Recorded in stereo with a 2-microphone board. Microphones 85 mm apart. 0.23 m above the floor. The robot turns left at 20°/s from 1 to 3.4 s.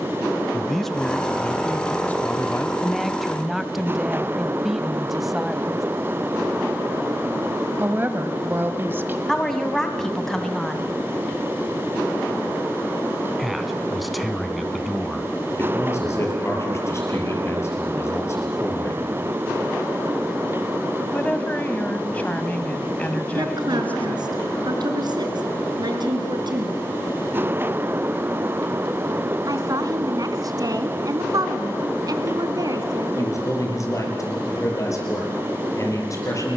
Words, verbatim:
These words left him hot, Father Violet. An actor knocked him down and beat him into silence. However, royalties... How are your rat people coming on? Cat was tearing at the door. It was as if Arthur's disputed as to the results of forward. Whatever your charming and energetic... Podcast, October sixth, nineteen fourteen. I saw him the next day and the following, and we were very silly. He was holding his light to look at Ribey's work, and the expression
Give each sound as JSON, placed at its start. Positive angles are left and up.
{"t": 0.5, "sound": "a man speaking", "azimuth_deg": 175, "distance_m": 1.2}
{"t": 2.8, "sound": "a woman speaking", "side_deg": 5, "distance_m": 1.2}
{"t": 7.8, "sound": "a woman speaking", "side_deg": -25, "distance_m": 1.5}
{"t": 9.3, "sound": "a woman speaking", "side_deg": 5, "distance_m": 2.0}
{"t": 13.4, "sound": "a man speaking", "side_deg": 0, "distance_m": 1.7}
{"t": 15.6, "sound": "a man speaking", "side_deg": 30, "distance_m": 5.5}
{"t": 21.1, "sound": "a woman speaking", "side_deg": 20, "distance_m": 1.8}
{"t": 23.4, "sound": "a woman speaking", "side_deg": -55, "distance_m": 3.5}
{"t": 29.5, "sound": "a woman speaking", "side_deg": -45, "distance_m": 2.0}
{"t": 33.2, "sound": "a man speaking", "side_deg": 40, "distance_m": 6.0}